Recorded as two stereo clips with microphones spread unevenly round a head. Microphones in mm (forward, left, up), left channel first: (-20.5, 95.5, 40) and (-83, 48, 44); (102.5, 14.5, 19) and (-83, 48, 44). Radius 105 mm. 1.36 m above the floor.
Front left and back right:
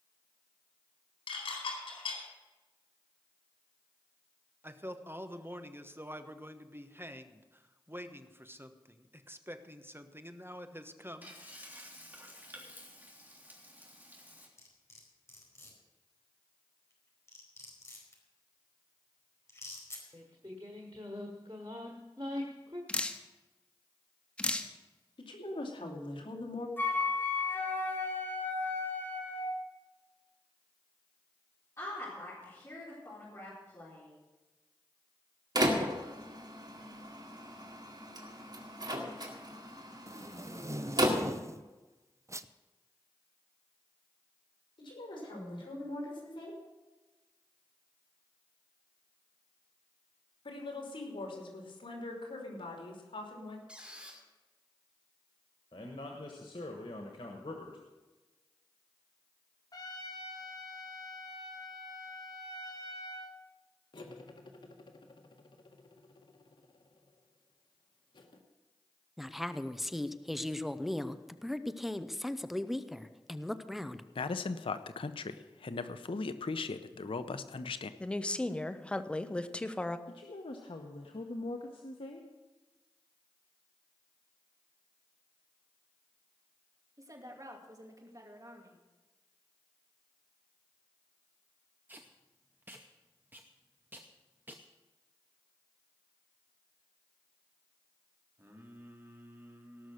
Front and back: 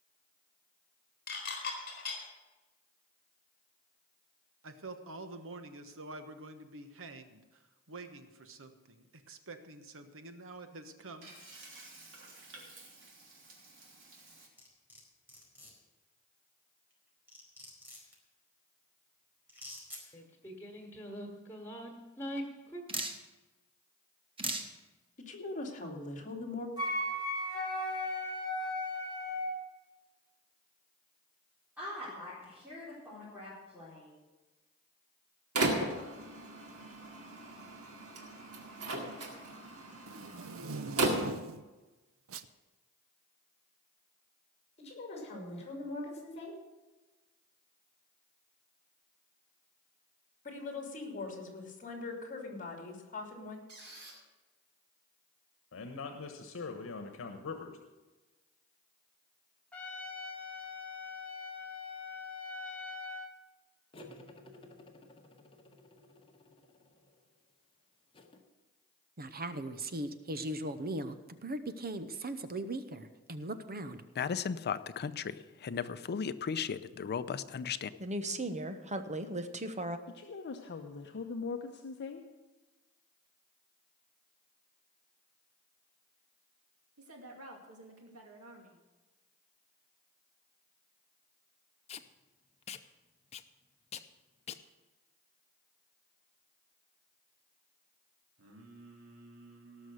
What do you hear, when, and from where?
1.3 s dishes clattering: 30° left, 4 m
4.6 s a man speaking: 155° left, 1.2 m
11.2 s frying: 150° left, 3.5 m
14.6 s cutlery clinking: 90° left, 4.5 m
20.1 s singing: 95° right, 1.4 m
22.9 s dripping: 115° left, 1.2 m
25.2 s a woman speaking: 40° left, 2.5 m
26.8 s a flute: 100° left, 5.5 m
31.8 s a woman speaking: 90° left, 4 m
35.5 s a door slam: 175° right, 2 m
40.1 s tape being pulled: 165° left, 0.6 m
44.8 s a woman speaking: 50° left, 6.5 m
50.5 s a woman speaking: 35° left, 3 m
53.7 s a squeak: 140° left, 5 m
55.7 s a man speaking: straight ahead, 1.3 m
59.7 s a trumpet: 75° left, 2.5 m
63.9 s cutlery clinking: 55° left, 1.6 m
69.2 s a woman speaking: 130° left, 0.8 m
74.2 s a man speaking: 25° left, 0.7 m
78.0 s a woman speaking: 115° left, 1.1 m
80.1 s a woman speaking: 20° left, 0.9 m
87.0 s a woman speaking: 170° left, 2.5 m
91.9 s tape being pulled: 70° right, 0.5 m
98.4 s singing: 160° left, 2.5 m